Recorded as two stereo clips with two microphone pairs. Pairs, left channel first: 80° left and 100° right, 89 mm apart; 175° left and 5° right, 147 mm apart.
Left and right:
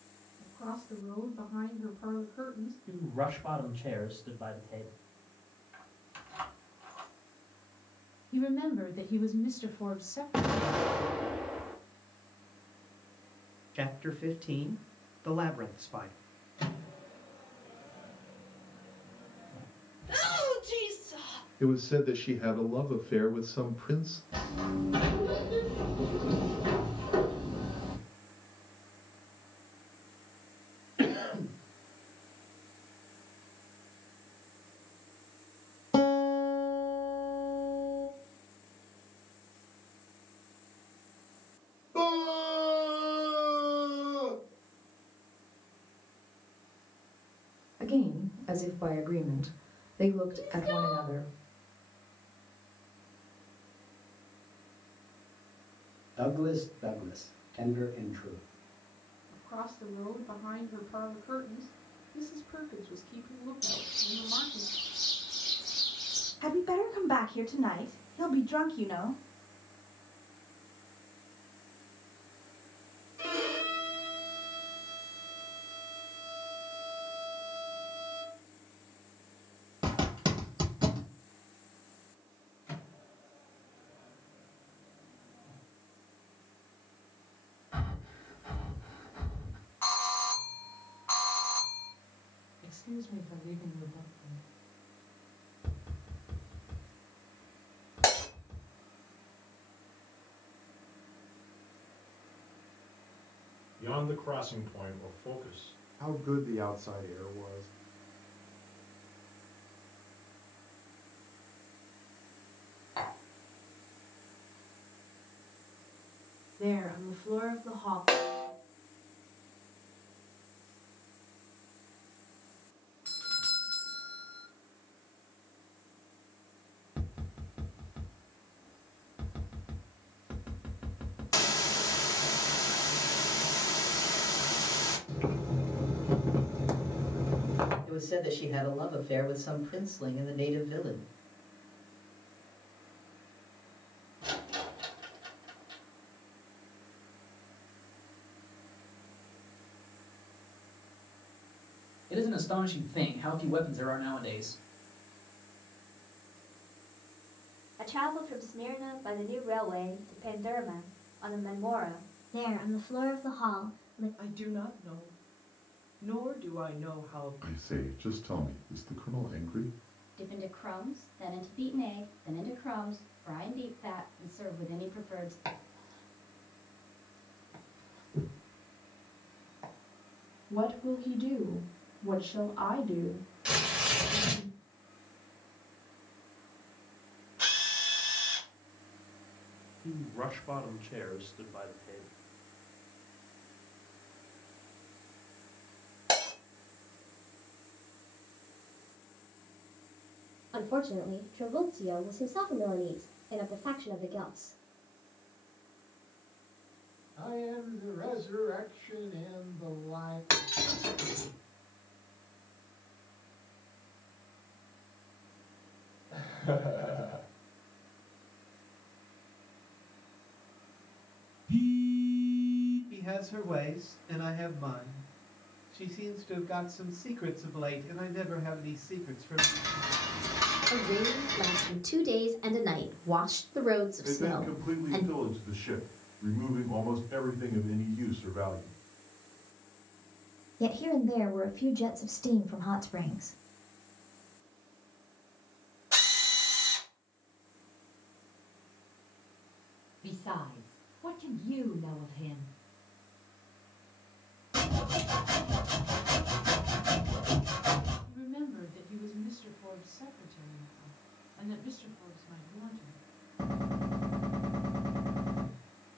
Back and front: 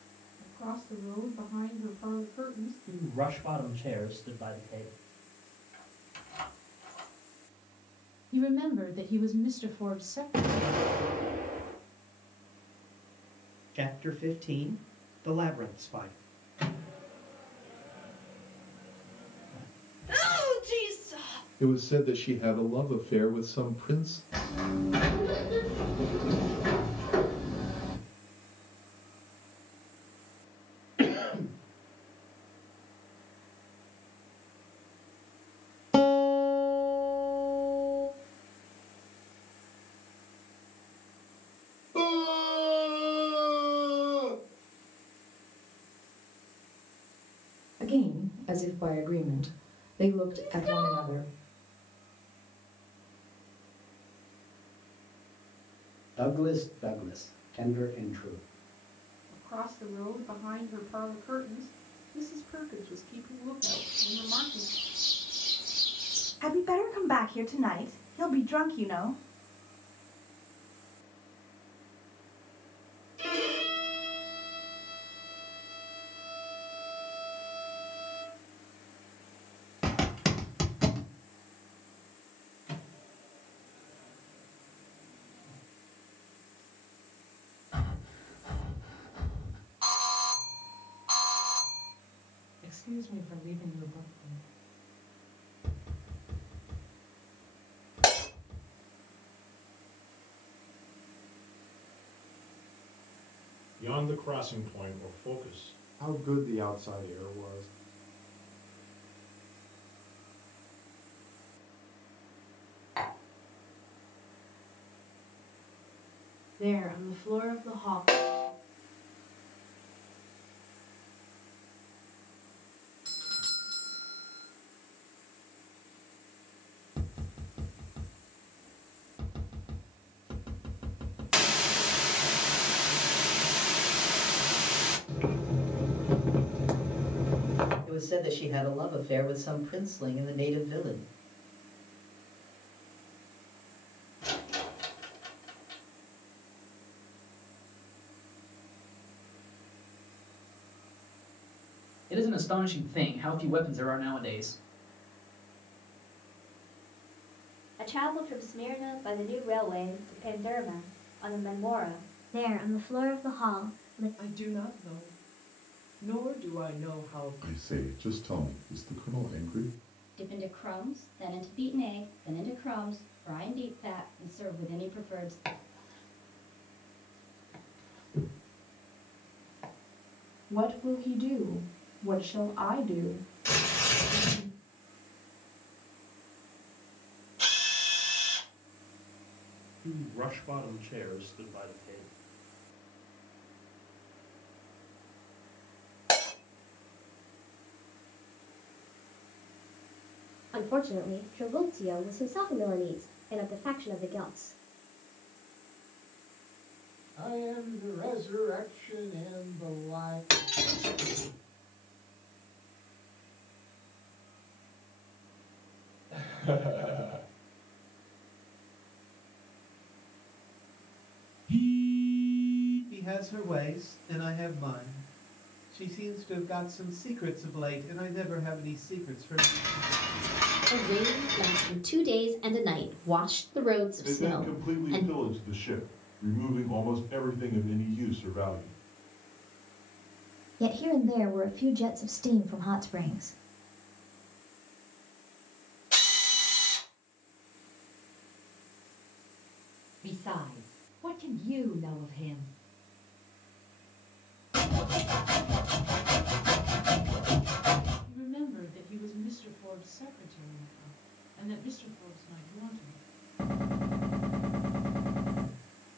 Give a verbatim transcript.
Across the road, behind her parlor curtains, two rush-bottom chairs stood by the table. He remembered that he was Mister Forbes' secretary. Chapter fifteen, The Labyrinth Spider. Oh, jeez! It was said that she had a love affair with some prince. Again, as if by agreement, they looked at one another. Douglas Douglas, tender and true. Across the road, behind her parlor curtains, Missus Perkins was keeping lookout and remarking, "Had we better come back here tonight? He'll be drunk, you know." Excuse me for leaving you abruptly. Beyond the crossing point or focus. How good the outside air was. There, on the floor of the hall. It was said that she had a love affair with some princeling in the native village. It is an astonishing thing how few weapons there are nowadays. I traveled from Smyrna by the new railway to Panderma on the Marmora. There, on the floor of the hall. I do not know. Nor do I know how... I say, just tell me, is the Colonel angry? Dip into crumbs, then into beaten egg, then into crumbs, fry in deep fat, and serve with any preferred... What will he do? What shall I do? Two rush-bottom chairs stood by the table. Unfortunately, Trivulzio was himself a Milanese, and of the faction of the Celts. I am the resurrection and the life. She has her ways, and I have mine. She seems to have got some secrets of late, and I never have any secrets from her. A wind lasting two days and a night washed the roads of they snow. They then completely and pillaged the ship, removing almost everything of any use or value. Yet here and there were a few jets of steam from hot springs. Besides, what can you know of him? He remembered that he was Mister Forbes' secretary now, and that Mister Forbes might want him.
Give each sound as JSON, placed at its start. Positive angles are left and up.
{"t": 0.4, "sound": "a woman speaking", "azimuth_deg": 120, "distance_m": 1.3}
{"t": 2.9, "sound": "a man speaking", "azimuth_deg": -30, "distance_m": 1.1}
{"t": 5.7, "sound": "keys jangling", "azimuth_deg": -170, "distance_m": 0.8}
{"t": 8.3, "sound": "a woman speaking", "azimuth_deg": 50, "distance_m": 0.6}
{"t": 10.3, "sound": "an explosion", "azimuth_deg": -20, "distance_m": 0.5}
{"t": 13.8, "sound": "a man speaking", "azimuth_deg": -25, "distance_m": 0.5}
{"t": 16.6, "sound": "a microwave", "azimuth_deg": 80, "distance_m": 0.9}
{"t": 20.0, "sound": "a shout", "azimuth_deg": 100, "distance_m": 1.0}
{"t": 21.6, "sound": "a man speaking", "azimuth_deg": 155, "distance_m": 0.6}
{"t": 24.3, "sound": "a sliding door", "azimuth_deg": -95, "distance_m": 0.8}
{"t": 31.0, "sound": "a cough", "azimuth_deg": -135, "distance_m": 1.2}
{"t": 35.9, "sound": "a guitar", "azimuth_deg": 90, "distance_m": 0.7}
{"t": 41.9, "sound": "a scream", "azimuth_deg": 135, "distance_m": 1.4}
{"t": 47.8, "sound": "a woman speaking", "azimuth_deg": -40, "distance_m": 0.9}
{"t": 50.3, "sound": "crying", "azimuth_deg": 120, "distance_m": 1.2}
{"t": 56.2, "sound": "a man speaking", "azimuth_deg": -125, "distance_m": 1.1}
{"t": 59.3, "sound": "a woman speaking", "azimuth_deg": 70, "distance_m": 1.0}
{"t": 63.6, "sound": "a bird", "azimuth_deg": -10, "distance_m": 0.9}
{"t": 66.4, "sound": "a woman speaking", "azimuth_deg": 110, "distance_m": 0.7}
{"t": 73.2, "sound": "a violin", "azimuth_deg": -35, "distance_m": 0.7}
{"t": 79.8, "sound": "a zipper", "azimuth_deg": -95, "distance_m": 0.9}
{"t": 82.7, "sound": "a microwave", "azimuth_deg": 140, "distance_m": 1.6}
{"t": 87.7, "sound": "breathing", "azimuth_deg": 145, "distance_m": 0.9}
{"t": 89.8, "sound": "a doorbell", "azimuth_deg": 25, "distance_m": 0.8}
{"t": 92.6, "sound": "a woman speaking", "azimuth_deg": 70, "distance_m": 1.4}
{"t": 95.6, "sound": "tapping", "azimuth_deg": -35, "distance_m": 0.8}
{"t": 98.0, "sound": "breaking glass", "azimuth_deg": 125, "distance_m": 1.1}
{"t": 103.8, "sound": "a man speaking", "azimuth_deg": 20, "distance_m": 0.9}
{"t": 106.0, "sound": "a man speaking", "azimuth_deg": -50, "distance_m": 0.6}
{"t": 113.0, "sound": "tapping", "azimuth_deg": 90, "distance_m": 0.9}
{"t": 116.6, "sound": "a woman speaking", "azimuth_deg": -40, "distance_m": 0.9}
{"t": 118.1, "sound": "a snare drum", "azimuth_deg": 175, "distance_m": 1.0}
{"t": 123.0, "sound": "a doorbell", "azimuth_deg": 20, "distance_m": 0.7}
{"t": 127.0, "sound": "tapping", "azimuth_deg": -35, "distance_m": 0.6}
{"t": 131.3, "sound": "a hiss", "azimuth_deg": 80, "distance_m": 0.5}
{"t": 135.1, "sound": "boiling", "azimuth_deg": -80, "distance_m": 0.6}
{"t": 137.8, "sound": "a man speaking", "azimuth_deg": 60, "distance_m": 1.3}
{"t": 144.2, "sound": "a rattle", "azimuth_deg": -120, "distance_m": 0.7}
{"t": 152.1, "sound": "a man speaking", "azimuth_deg": 70, "distance_m": 1.3}
{"t": 157.8, "sound": "a woman speaking", "azimuth_deg": -140, "distance_m": 0.9}
{"t": 162.3, "sound": "a woman speaking", "azimuth_deg": 75, "distance_m": 0.5}
{"t": 164.2, "sound": "a woman speaking", "azimuth_deg": -145, "distance_m": 0.9}
{"t": 167.4, "sound": "a man speaking", "azimuth_deg": -45, "distance_m": 0.5}
{"t": 170.2, "sound": "a woman speaking", "azimuth_deg": 145, "distance_m": 1.6}
{"t": 175.4, "sound": "chopping", "azimuth_deg": -100, "distance_m": 0.7}
{"t": 180.5, "sound": "a woman speaking", "azimuth_deg": 75, "distance_m": 1.3}
{"t": 183.4, "sound": "tearing paper", "azimuth_deg": -160, "distance_m": 0.7}
{"t": 187.4, "sound": "a drill", "azimuth_deg": -35, "distance_m": 1.1}
{"t": 189.8, "sound": "a man speaking", "azimuth_deg": 0, "distance_m": 0.6}
{"t": 196.1, "sound": "breaking glass", "azimuth_deg": -125, "distance_m": 1.1}
{"t": 200.5, "sound": "a woman speaking", "azimuth_deg": -80, "distance_m": 0.8}
{"t": 207.2, "sound": "a man speaking", "azimuth_deg": 65, "distance_m": 1.4}
{"t": 210.3, "sound": "breaking glass", "azimuth_deg": 145, "distance_m": 1.4}
{"t": 216.1, "sound": "laughter", "azimuth_deg": 45, "distance_m": 0.7}
{"t": 221.5, "sound": "a phone buzzing", "azimuth_deg": -55, "distance_m": 0.6}
{"t": 222.9, "sound": "a man speaking", "azimuth_deg": 175, "distance_m": 0.9}
{"t": 229.4, "sound": "a chime", "azimuth_deg": -70, "distance_m": 0.6}
{"t": 230.7, "sound": "a woman speaking", "azimuth_deg": -55, "distance_m": 0.6}
{"t": 234.0, "sound": "a man speaking", "azimuth_deg": -150, "distance_m": 1.1}
{"t": 240.6, "sound": "a woman speaking", "azimuth_deg": 55, "distance_m": 0.5}
{"t": 245.9, "sound": "a drill", "azimuth_deg": -155, "distance_m": 1.0}
{"t": 250.0, "sound": "a woman speaking", "azimuth_deg": 70, "distance_m": 0.7}
{"t": 254.5, "sound": "sawing", "azimuth_deg": -135, "distance_m": 1.2}
{"t": 258.1, "sound": "a woman speaking", "azimuth_deg": 145, "distance_m": 1.6}
{"t": 263.4, "sound": "a gunshot", "azimuth_deg": -80, "distance_m": 1.0}